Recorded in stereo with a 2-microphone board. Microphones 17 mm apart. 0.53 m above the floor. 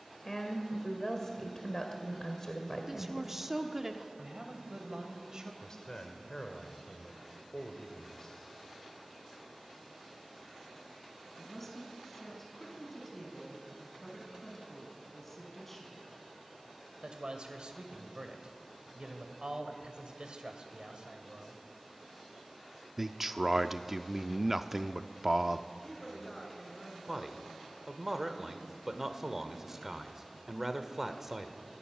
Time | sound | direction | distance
0.2 | a woman speaking | 30° left (ahead or behind) | 2 m
2.9 | a woman speaking | 25° right (ahead or behind) | 1.4 m
4.2 | a woman speaking | 50° right (ahead or behind) | 2.5 m
5.6 | a man speaking | 40° left (ahead or behind) | 1.8 m
11.4 | a woman speaking | 10° left (ahead or behind) | 4.5 m
17.0 | a man speaking | 65° right (ahead or behind) | 2 m
23.0 | a man speaking | 20° right (ahead or behind) | 0.7 m
25.7 | a man speaking | 5° left (ahead or behind) | 6 m
27.1 | a man speaking | 25° right (ahead or behind) | 1.6 m